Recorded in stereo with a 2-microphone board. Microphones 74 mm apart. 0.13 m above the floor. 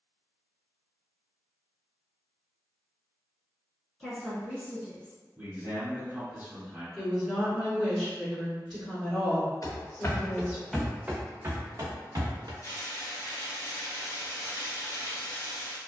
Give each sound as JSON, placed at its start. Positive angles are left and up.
{"t": 4.0, "sound": "a woman speaking", "side_deg": -10, "distance_m": 1.4}
{"t": 5.4, "sound": "a man speaking", "side_deg": -25, "distance_m": 1.9}
{"t": 7.0, "sound": "a woman speaking", "side_deg": 5, "distance_m": 1.6}
{"t": 9.6, "sound": "running footsteps", "side_deg": 45, "distance_m": 0.9}
{"t": 12.6, "sound": "frying", "side_deg": 55, "distance_m": 0.8}